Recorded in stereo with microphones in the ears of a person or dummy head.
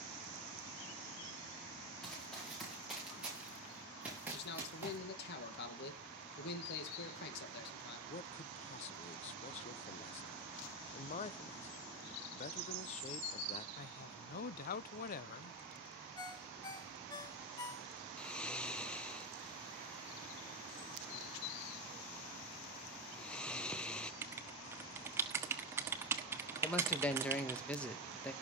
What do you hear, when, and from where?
2.0 s running footsteps: centre (ahead or behind), 7.5 m; by 5.0 s 15° right (ahead or behind), 8.5 m
4.3 s a man speaking: 60° left (ahead or behind), 2.5 m
8.1 s a man speaking: 35° left (ahead or behind), 0.9 m
13.8 s a man speaking: 50° left (ahead or behind), 0.8 m
16.2 s a ringtone: 20° left (ahead or behind), 1.5 m
18.2 s snoring: 5° left (ahead or behind), 1.2 m
24.2 s writing: 15° right (ahead or behind), 1.4 m
26.6 s a man speaking: 5° left (ahead or behind), 1.9 m